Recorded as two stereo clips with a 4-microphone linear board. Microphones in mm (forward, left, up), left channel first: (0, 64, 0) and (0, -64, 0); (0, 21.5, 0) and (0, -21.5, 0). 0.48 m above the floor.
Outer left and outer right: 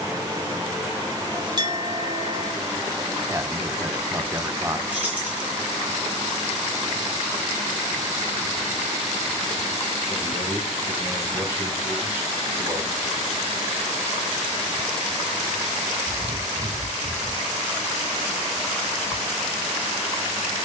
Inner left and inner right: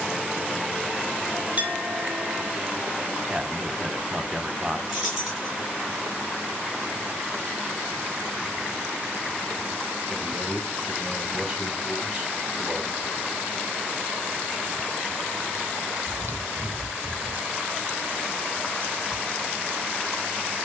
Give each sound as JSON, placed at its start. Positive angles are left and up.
{"t": 1.6, "sound": "a clink", "side_deg": -35, "distance_m": 2.5}
{"t": 3.3, "sound": "a man speaking", "side_deg": -20, "distance_m": 0.9}
{"t": 4.9, "sound": "keys jangling", "side_deg": -15, "distance_m": 3.0}
{"t": 10.1, "sound": "a man speaking", "side_deg": -15, "distance_m": 4.0}
{"t": 16.1, "sound": "chewing", "side_deg": -55, "distance_m": 0.8}